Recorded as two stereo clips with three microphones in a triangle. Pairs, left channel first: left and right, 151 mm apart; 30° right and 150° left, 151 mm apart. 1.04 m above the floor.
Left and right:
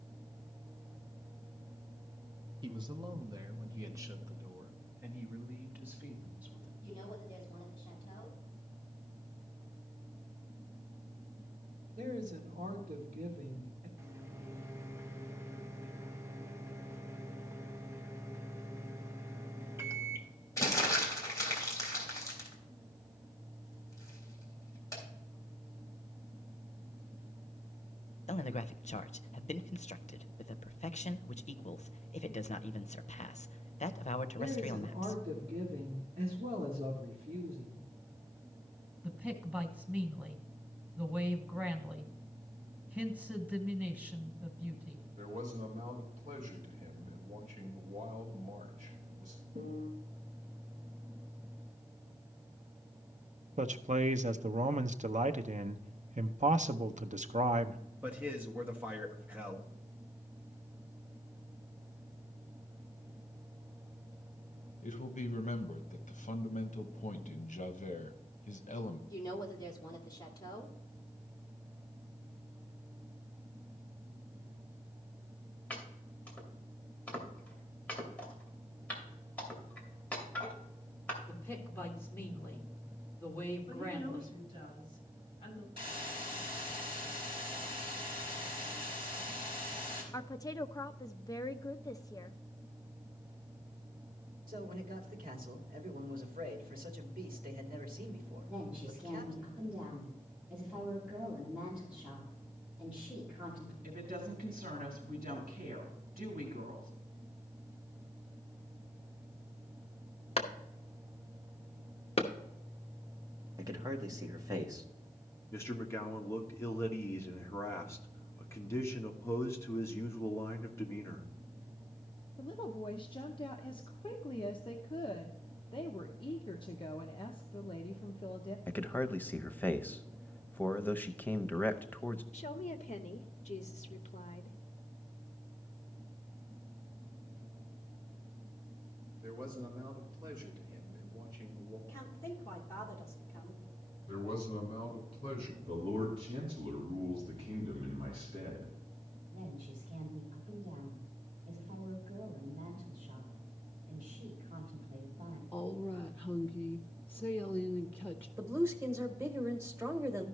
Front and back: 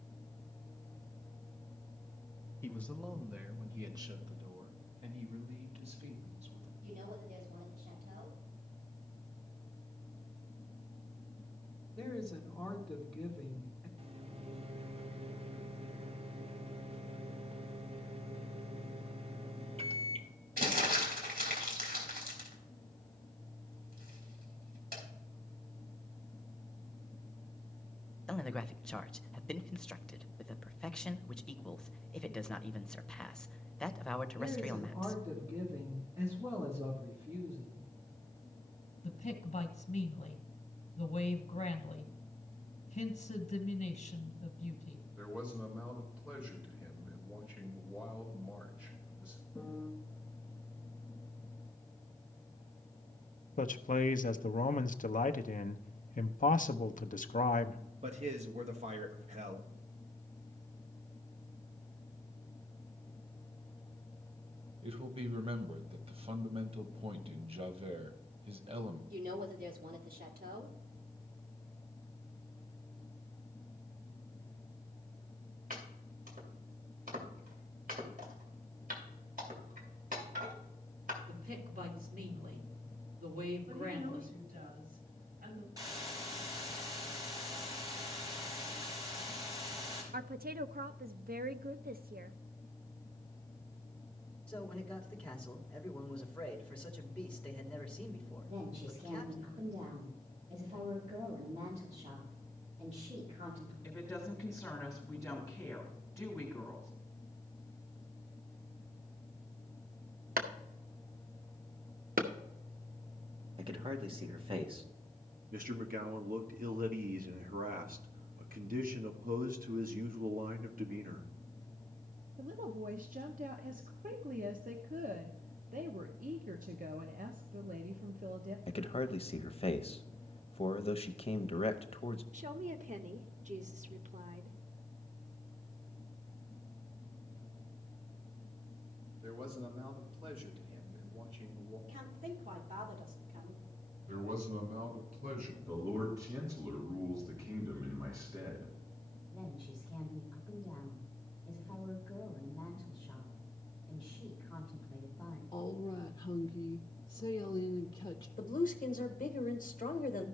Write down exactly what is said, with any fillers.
He was alone there when he had shut the door, and he relieved his feelings with it. Do you know what it is one at the chateau? There is an art of giving. Some of the graphic charts have been constructed with a perfection which equals, if it does not even surpass, that of our terrestrial maps. There is an art of giving as well as of refusing. The pick bites meanly, the wave grandly, hints a diminution of beauty. There was an amount of pleasure to him in watching the wild march. Such plays as the Romans delighted in, impossible to describe. But his were the fire of hell. It will be remembered that the fundamental point in Javert, his element... You know whether there's one at the chateau? The pick bites meanly, the wave well, grandly. He knows who does. And the... Our potato crop is very good this year. So when it got to the castle, everyone was afraid, for such a beast they had never seen before. Then she scanned me up and down, as if I were a girl in a mantle shop, and she contemplated. If it doesn't concern us, we don't care, do we, girls? I could hardly see her face. Mister McGowan looked ill at ease and harassed, a condition opposed to his usual line of demeanor. The little boys jumped out as quickly as they could. They were eager to go and ask the lady from Philadelphia. I could hardly see her face, for though she came direct towards... Show me a penny, Jesus replied. There was an amount of pleasure to him in watching the wall. Can't think why father doesn't come. There was an amount of pleasure. The Lord Chancellor rules the kingdom in my stead. Then she scanned me up and down, as if I were a girl in a mantle shop, and she contemplated buying. All right, Hunky, sail in and catch. The Blueskins are bigger and stronger than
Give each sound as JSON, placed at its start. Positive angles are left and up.
{"t": 2.6, "sound": "a man speaking", "azimuth_deg": -85, "distance_m": 0.8}
{"t": 6.8, "sound": "a woman speaking", "azimuth_deg": 145, "distance_m": 4.0}
{"t": 11.9, "sound": "a man speaking", "azimuth_deg": -115, "distance_m": 2.0}
{"t": 14.0, "sound": "a microwave", "azimuth_deg": -160, "distance_m": 0.7}
{"t": 20.6, "sound": "crumpling", "azimuth_deg": 160, "distance_m": 3.0}
{"t": 28.3, "sound": "a man speaking", "azimuth_deg": 55, "distance_m": 0.6}
{"t": 34.4, "sound": "a man speaking", "azimuth_deg": -140, "distance_m": 2.0}
{"t": 39.0, "sound": "a man speaking", "azimuth_deg": -10, "distance_m": 1.3}
{"t": 45.2, "sound": "a man speaking", "azimuth_deg": -125, "distance_m": 4.0}
{"t": 49.5, "sound": "a piano", "azimuth_deg": -120, "distance_m": 4.0}
{"t": 53.6, "sound": "a man speaking", "azimuth_deg": -55, "distance_m": 0.6}
{"t": 58.0, "sound": "a man speaking", "azimuth_deg": -170, "distance_m": 1.4}
{"t": 64.8, "sound": "a man speaking", "azimuth_deg": 110, "distance_m": 1.0}
{"t": 69.1, "sound": "a woman speaking", "azimuth_deg": 155, "distance_m": 2.0}
{"t": 75.7, "sound": "chopping", "azimuth_deg": 170, "distance_m": 2.5}
{"t": 81.3, "sound": "a man speaking", "azimuth_deg": 165, "distance_m": 2.5}
{"t": 83.7, "sound": "a woman speaking", "azimuth_deg": 140, "distance_m": 5.0}
{"t": 85.8, "sound": "a hiss", "azimuth_deg": -145, "distance_m": 4.5}
{"t": 90.1, "sound": "a woman speaking", "azimuth_deg": 155, "distance_m": 0.5}
{"t": 94.5, "sound": "a man speaking", "azimuth_deg": -115, "distance_m": 2.0}
{"t": 98.5, "sound": "a woman speaking", "azimuth_deg": -170, "distance_m": 3.0}
{"t": 103.8, "sound": "a woman speaking", "azimuth_deg": -120, "distance_m": 3.5}
{"t": 110.4, "sound": "a clap", "azimuth_deg": 135, "distance_m": 0.9}
{"t": 113.6, "sound": "a man speaking", "azimuth_deg": -155, "distance_m": 1.4}
{"t": 115.5, "sound": "a man speaking", "azimuth_deg": 160, "distance_m": 1.3}
{"t": 122.4, "sound": "a woman speaking", "azimuth_deg": 140, "distance_m": 0.7}
{"t": 128.7, "sound": "a man speaking", "azimuth_deg": 10, "distance_m": 0.7}
{"t": 132.3, "sound": "a woman speaking", "azimuth_deg": 120, "distance_m": 0.9}
{"t": 139.2, "sound": "a man speaking", "azimuth_deg": -155, "distance_m": 3.5}
{"t": 141.9, "sound": "a woman speaking", "azimuth_deg": 160, "distance_m": 3.5}
{"t": 144.1, "sound": "a man speaking", "azimuth_deg": 145, "distance_m": 5.5}
{"t": 145.6, "sound": "a man speaking", "azimuth_deg": -145, "distance_m": 2.5}
{"t": 149.3, "sound": "a woman speaking", "azimuth_deg": -115, "distance_m": 2.5}
{"t": 155.5, "sound": "a woman speaking", "azimuth_deg": 15, "distance_m": 0.6}
{"t": 158.4, "sound": "a woman speaking", "azimuth_deg": -15, "distance_m": 1.1}